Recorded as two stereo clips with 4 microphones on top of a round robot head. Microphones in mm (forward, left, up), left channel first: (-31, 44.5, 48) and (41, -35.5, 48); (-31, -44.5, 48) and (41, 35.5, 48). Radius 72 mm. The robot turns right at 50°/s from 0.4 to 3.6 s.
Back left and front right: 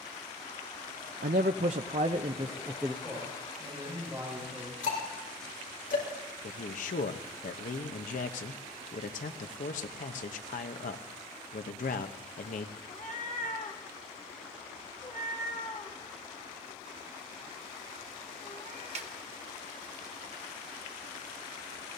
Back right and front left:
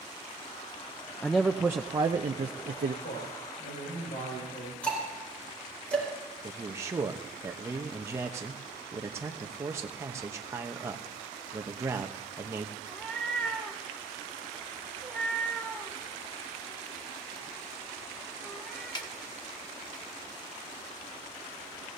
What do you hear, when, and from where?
1.2 s a man speaking: 50° right, 0.5 m; by 2.9 s 35° left, 0.5 m
3.0 s a man speaking: 145° right, 5.5 m; by 4.7 s 120° right, 5.5 m
4.8 s ticking: 150° left, 4.5 m
6.4 s a man speaking: 115° left, 0.8 m
12.9 s a cat meowing: 145° left, 1.5 m
18.9 s a snare drum: 75° right, 1.0 m